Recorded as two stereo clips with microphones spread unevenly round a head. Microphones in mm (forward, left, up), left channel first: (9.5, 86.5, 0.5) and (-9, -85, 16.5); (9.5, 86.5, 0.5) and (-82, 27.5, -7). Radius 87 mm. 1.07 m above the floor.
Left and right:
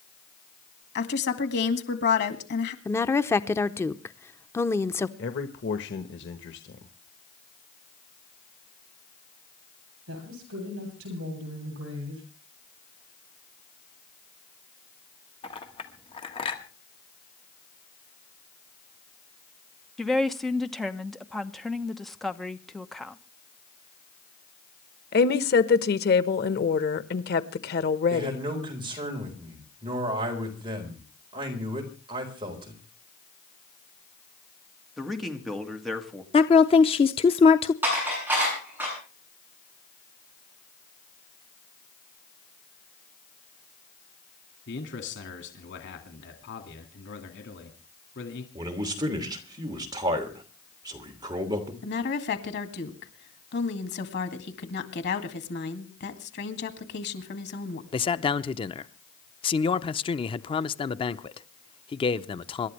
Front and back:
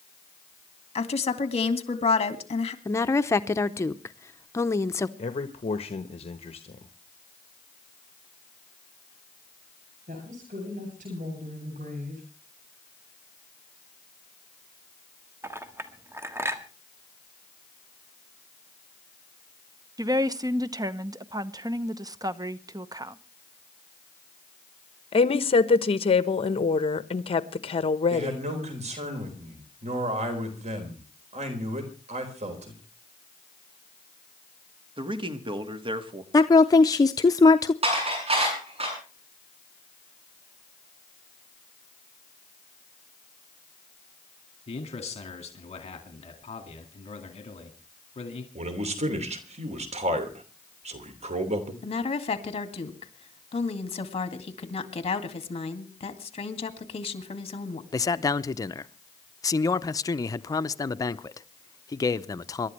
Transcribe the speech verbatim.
After supper, games were brought out, and a the matter affected our Duke, only in so every portion is interesting. That was good enough to molder in the grave. She very soon determined upon turning the discovery to account. Amy set the tea table in order and kept the kettle ready. They had no concern with me, nor I with them. I knew it, I felt it. The rigging builder, therefore... That girl thinks she's too smart to... The interest centers in what happened at Pavia in northern Italy, where the ink... When it was finished, he was tired, so he curled up... The matter affected our Duke, only insofar that he could not get out of his mind that strange application from his own one. They sat down to dinner. Signor Pastrini had promised them a banquet. He gave them a tall...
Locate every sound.
0.9 s a woman speaking: 60° left, 2.0 m
2.9 s a woman speaking: 55° left, 0.7 m
5.2 s a man speaking: 65° left, 1.2 m
10.1 s a woman speaking: 110° right, 8 m
15.4 s a clink: 145° left, 1.7 m
20.0 s a woman speaking: 170° left, 0.9 m
25.1 s a woman speaking: 65° left, 1.1 m
28.1 s a man speaking: 160° right, 4.5 m
35.0 s a man speaking: 175° left, 1.9 m
36.3 s a woman speaking: 70° left, 0.6 m
37.8 s dishes clattering: 175° right, 8.5 m
44.7 s a man speaking: 60° left, 2 m
48.5 s a man speaking: 165° right, 2.5 m
51.8 s a woman speaking: 65° left, 2 m
57.9 s a man speaking: 70° left, 0.6 m